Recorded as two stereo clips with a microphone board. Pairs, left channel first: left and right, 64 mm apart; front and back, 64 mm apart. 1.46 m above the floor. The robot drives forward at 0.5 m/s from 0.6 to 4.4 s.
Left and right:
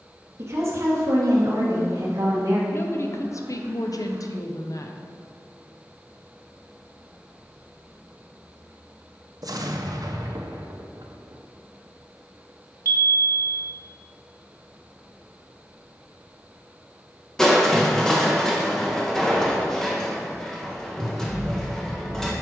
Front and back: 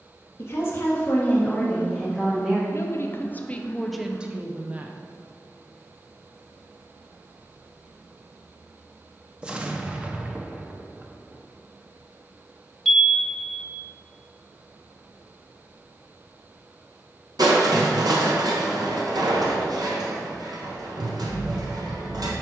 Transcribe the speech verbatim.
Because California and Oregon had gone married. Nobody could speak more genteel than that.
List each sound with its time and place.
0.4 s a woman speaking: 50° right, 1.1 m; by 2.6 s 110° right, 0.9 m
2.7 s a woman speaking: 40° left, 0.8 m; by 5.0 s 115° left, 0.6 m
9.4 s an explosion: 105° right, 0.6 m
12.8 s a chime: 85° right, 1.3 m
17.4 s crushing: 175° left, 1.0 m